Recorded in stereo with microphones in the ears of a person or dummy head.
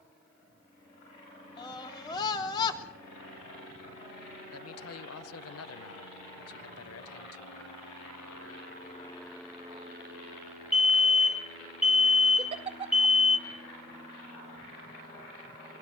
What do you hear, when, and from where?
1.6 s a scream: 25° left (ahead or behind), 3 m
4.5 s a man speaking: 75° left (ahead or behind), 0.7 m
10.7 s a fire alarm: centre (ahead or behind), 1.4 m
12.4 s a giggle: 35° right (ahead or behind), 1.4 m